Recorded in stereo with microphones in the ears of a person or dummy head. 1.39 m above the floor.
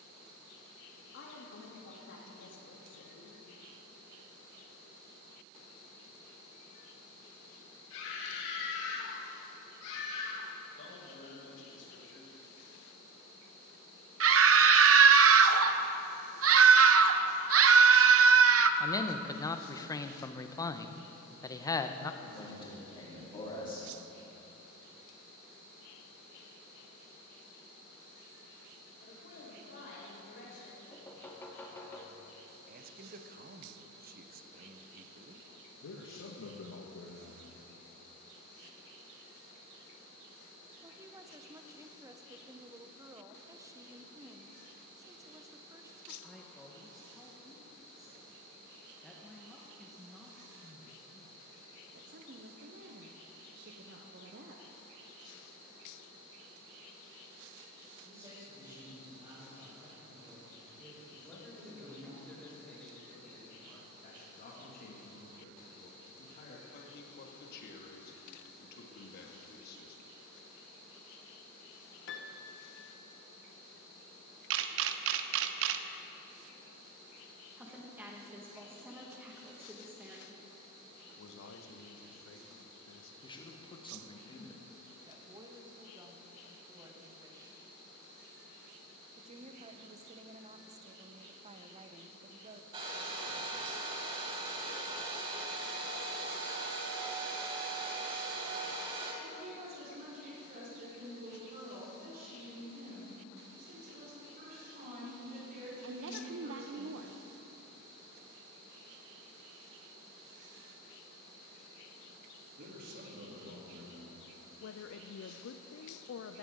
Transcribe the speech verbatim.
I am going to automatically skip the city. Oh, I very much in scripture. Anenu could not refrain from replying that he had not. Left to decay in the forest. They clearly fly in any direction. Ask him to come, she explained eagerly. There's seven of them out there now. Well, he was as much interested in the little girl as she in him, since it was the first time. I always told you, said he, that my mother is not in your head. But something was the matter. She could not pull it out. This expedition was not about finding Dorothy. It was whether we could reach their destination quickly enough. After dropping change into a third boat, we hired Pudgy plucked a chair at his feet and took them back to his sister. Puffin added his falsetto cackle to the sound. Was eyes always afraid of the task? He should have put something in it. That boilers will run and pour immigration. The junior partner was sitting at an office table near the fire writing, but he wrote. But he was as much interested in the little girl as she in him, since it was the first time he had dared to. I'm never coming back anymore. There's seven of them out there now. Whether it be a good thing or a bad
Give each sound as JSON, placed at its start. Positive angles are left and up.
{"t": 1.1, "sound": "a woman speaking", "side_deg": 65, "distance_m": 3.0}
{"t": 7.9, "sound": "a scream", "side_deg": 75, "distance_m": 4.0}
{"t": 10.8, "sound": "a man speaking", "side_deg": 75, "distance_m": 5.0}
{"t": 14.2, "sound": "a scream", "side_deg": -70, "distance_m": 0.9}
{"t": 18.8, "sound": "a man speaking", "side_deg": 15, "distance_m": 0.8}
{"t": 22.2, "sound": "a man speaking", "side_deg": 20, "distance_m": 4.0}
{"t": 29.0, "sound": "a woman speaking", "side_deg": 55, "distance_m": 6.5}
{"t": 30.9, "sound": "knocking", "side_deg": 15, "distance_m": 1.8}
{"t": 32.7, "sound": "a man speaking", "side_deg": -55, "distance_m": 1.0}
{"t": 35.8, "sound": "a man speaking", "side_deg": 70, "distance_m": 1.7}
{"t": 40.8, "sound": "a woman speaking", "side_deg": -20, "distance_m": 1.0}
{"t": 46.2, "sound": "a woman speaking", "side_deg": 5, "distance_m": 1.4}
{"t": 51.9, "sound": "a woman speaking", "side_deg": -55, "distance_m": 1.0}
{"t": 58.0, "sound": "a man speaking", "side_deg": -15, "distance_m": 4.5}
{"t": 61.1, "sound": "a man speaking", "side_deg": 10, "distance_m": 6.5}
{"t": 64.0, "sound": "a man speaking", "side_deg": 45, "distance_m": 2.5}
{"t": 66.7, "sound": "a man speaking", "side_deg": 65, "distance_m": 2.5}
{"t": 72.1, "sound": "a piano", "side_deg": 65, "distance_m": 1.5}
{"t": 74.5, "sound": "a camera shutter", "side_deg": -70, "distance_m": 0.8}
{"t": 77.6, "sound": "a woman speaking", "side_deg": -15, "distance_m": 1.8}
{"t": 81.2, "sound": "a man speaking", "side_deg": 75, "distance_m": 1.4}
{"t": 83.2, "sound": "a man speaking", "side_deg": 20, "distance_m": 1.4}
{"t": 85.0, "sound": "a woman speaking", "side_deg": -25, "distance_m": 1.8}
{"t": 89.2, "sound": "a woman speaking", "side_deg": -40, "distance_m": 0.9}
{"t": 92.7, "sound": "a hair dryer", "side_deg": -25, "distance_m": 2.5}
{"t": 99.2, "sound": "a woman speaking", "side_deg": -55, "distance_m": 5.0}
{"t": 105.8, "sound": "a woman speaking", "side_deg": -70, "distance_m": 0.7}
{"t": 112.6, "sound": "a man speaking", "side_deg": -65, "distance_m": 3.5}
{"t": 114.6, "sound": "a woman speaking", "side_deg": 70, "distance_m": 0.6}